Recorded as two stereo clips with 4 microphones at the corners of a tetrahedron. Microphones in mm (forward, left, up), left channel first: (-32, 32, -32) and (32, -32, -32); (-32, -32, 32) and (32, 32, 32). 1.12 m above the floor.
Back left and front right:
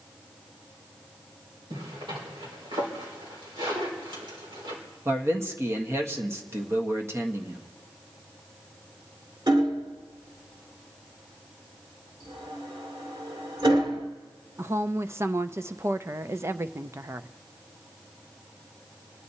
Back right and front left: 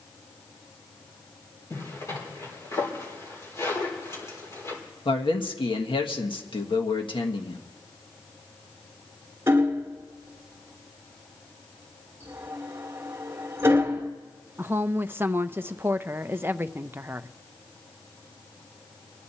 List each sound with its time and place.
1.7 s a zipper: 75° right, 4 m
5.0 s a man speaking: 105° right, 1.5 m
9.5 s hammering: 15° right, 1.3 m
14.6 s a woman speaking: 10° right, 0.5 m